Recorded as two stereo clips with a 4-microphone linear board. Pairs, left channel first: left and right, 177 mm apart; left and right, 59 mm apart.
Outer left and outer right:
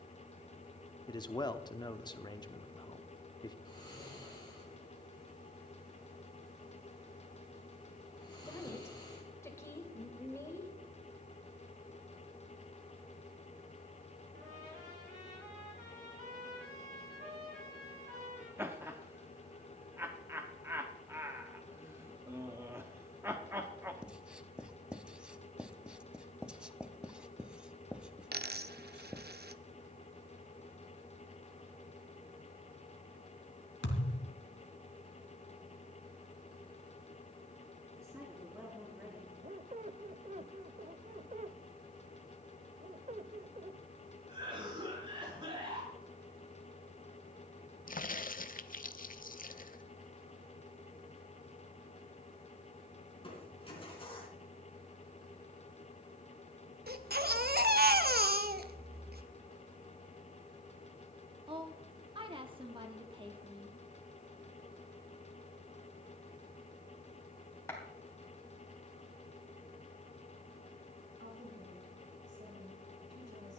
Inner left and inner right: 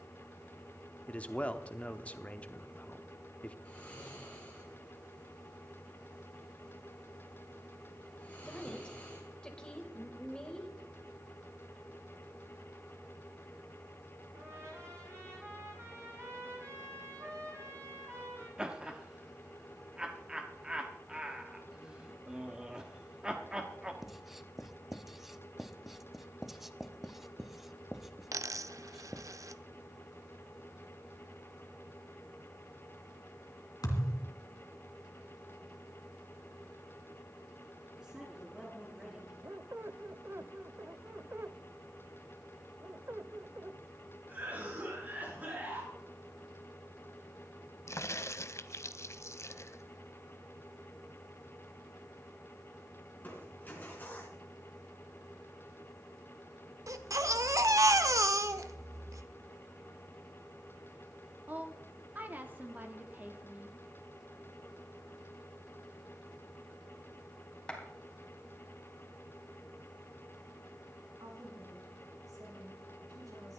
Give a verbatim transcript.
It is well to know this arrangement of the home. If done it? To keep me? Somebody to pay for me. Seven two zero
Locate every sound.
1.1 s a man speaking: 25° left (ahead or behind), 0.9 m
3.6 s snoring: 25° left (ahead or behind), 5.5 m
8.4 s a woman speaking: 15° left (ahead or behind), 2.5 m
14.3 s a trumpet: 50° right (ahead or behind), 8.5 m
18.6 s laughter: 15° right (ahead or behind), 1.1 m
24.0 s writing: 5° right (ahead or behind), 0.6 m
28.3 s a dropped coin: 65° right (ahead or behind), 0.5 m
33.8 s a thud: 90° left, 2.5 m
38.0 s a woman speaking: 15° right (ahead or behind), 9 m
39.4 s a squeak: 45° right (ahead or behind), 0.5 m
44.3 s a cough: 30° right (ahead or behind), 8 m
47.9 s a crack: 50° left (ahead or behind), 0.6 m
53.2 s crushing: 30° left (ahead or behind), 3.5 m
56.9 s a baby crying: 60° right (ahead or behind), 0.9 m
61.5 s a woman speaking: 30° right (ahead or behind), 1.3 m
67.7 s a clap: 15° left (ahead or behind), 3.5 m
71.2 s a woman speaking: 80° right, 7.5 m